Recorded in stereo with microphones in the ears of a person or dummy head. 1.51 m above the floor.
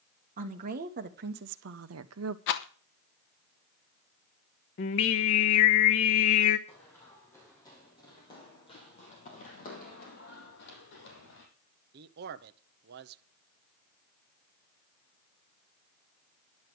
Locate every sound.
0.4 s a woman speaking: 50° right (ahead or behind), 1.6 m; by 2.4 s 80° right, 0.8 m
2.5 s a rattle: 65° left (ahead or behind), 0.8 m
4.8 s singing: 45° left (ahead or behind), 0.8 m
6.7 s running footsteps: 10° left (ahead or behind), 5 m; by 11.5 s 65° left (ahead or behind), 3.5 m
11.9 s a man speaking: 55° right (ahead or behind), 0.6 m